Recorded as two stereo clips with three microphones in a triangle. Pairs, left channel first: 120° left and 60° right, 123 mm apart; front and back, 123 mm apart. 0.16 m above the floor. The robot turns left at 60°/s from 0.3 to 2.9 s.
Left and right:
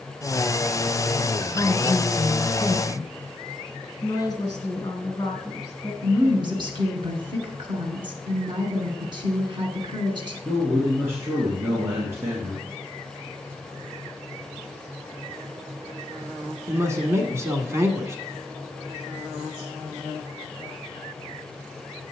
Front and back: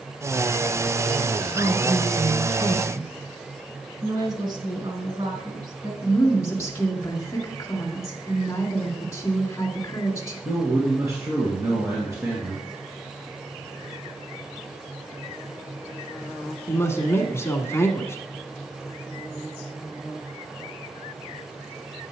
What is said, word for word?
I am noiselessly on the rockers, but the moon was obscured by thick clouds, and neither of the two had the courage to. No, we must surely. No, I understand her. You must admit yourself vanquished.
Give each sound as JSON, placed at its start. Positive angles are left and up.
{"t": 1.5, "sound": "a woman speaking", "azimuth_deg": -105, "distance_m": 2.5}
{"t": 4.0, "sound": "a woman speaking", "azimuth_deg": 155, "distance_m": 2.0}
{"t": 6.0, "sound": "a woman speaking", "azimuth_deg": -50, "distance_m": 1.8}
{"t": 10.4, "sound": "a man speaking", "azimuth_deg": -125, "distance_m": 2.5}
{"t": 16.7, "sound": "a man speaking", "azimuth_deg": -35, "distance_m": 1.1}